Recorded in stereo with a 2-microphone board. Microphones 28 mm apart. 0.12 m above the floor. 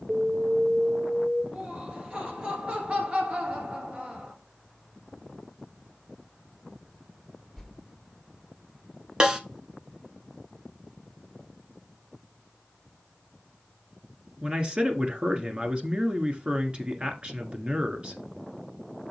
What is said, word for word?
When I said it would hurt him, I was merely referring to the action of the nerves.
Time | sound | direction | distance
0.1 | an alarm | 55° right (ahead or behind) | 3.5 m
1.5 | laughter | 45° right (ahead or behind) | 1.4 m
7.6 | a whoosh | 5° right (ahead or behind) | 1.8 m
9.2 | a snare drum | 25° right (ahead or behind) | 0.9 m
14.4 | a man speaking | 40° right (ahead or behind) | 1.3 m